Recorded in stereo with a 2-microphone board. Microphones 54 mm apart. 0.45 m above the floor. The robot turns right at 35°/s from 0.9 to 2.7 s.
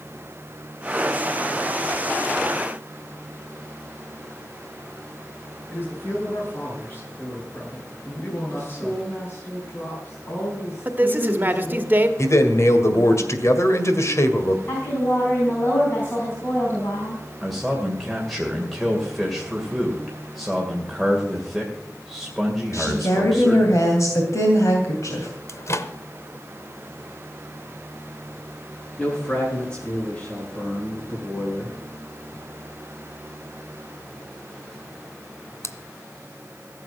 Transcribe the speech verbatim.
It is the field of our fathers, the field of brother. We will not sell. But this is His Majesty's day. He then nailed the boards together into the shape of a... After the water in the lower vessel has boiled a while. I saw them capture and kill fish for food. Saw them carve the thick, spongy hearts. She carried in her hands a thin handkerchief. No fragments merely shall burn with the boiler.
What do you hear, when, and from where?
5.7 s a man speaking: 35° left (ahead or behind), 8 m
8.5 s a woman speaking: 40° left (ahead or behind), 4.5 m
10.8 s a man speaking: 35° right (ahead or behind), 1.6 m
12.2 s a man speaking: 60° left (ahead or behind), 1.9 m
14.7 s a woman speaking: 40° left (ahead or behind), 4 m
17.4 s a man speaking: centre (ahead or behind), 2 m
22.7 s a woman speaking: 65° left (ahead or behind), 2.5 m
25.5 s a microwave: 55° left (ahead or behind), 0.9 m
29.0 s a man speaking: 30° left (ahead or behind), 5 m
35.6 s chewing: 55° left (ahead or behind), 0.9 m